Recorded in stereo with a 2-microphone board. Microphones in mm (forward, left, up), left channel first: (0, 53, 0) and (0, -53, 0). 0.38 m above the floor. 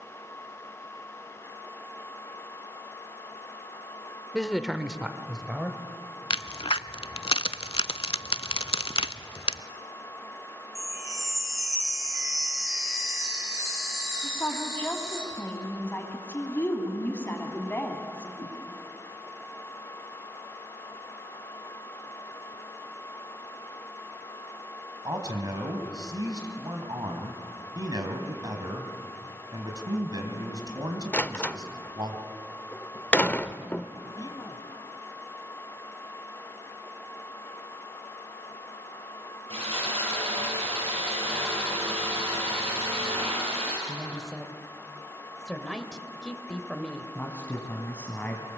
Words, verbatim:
This is a charming spot, this tower. I saw her just as plainly as I could see you when you sat up in bed. Ought to know, seized one arm, Eno the other, and between them he was torn to pieces, while Sir Knight, keep thee from me. Not keep from me, knight.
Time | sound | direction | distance
4.3 | a man speaking | centre (ahead or behind) | 1.1 m
6.3 | a crack | 60° left (ahead or behind) | 0.6 m
10.8 | a chime | 30° right (ahead or behind) | 5 m
14.2 | a woman speaking | 20° left (ahead or behind) | 3 m
18.4 | a whoosh | 45° right (ahead or behind) | 4 m
25.1 | a man speaking | 40° right (ahead or behind) | 3.5 m
31.1 | a door slam | 15° left (ahead or behind) | 0.5 m
34.1 | a man speaking | 35° left (ahead or behind) | 2.5 m
39.5 | sawing | 65° right (ahead or behind) | 6 m
43.9 | a woman speaking | 5° left (ahead or behind) | 1.7 m
47.1 | a man speaking | 15° left (ahead or behind) | 2.5 m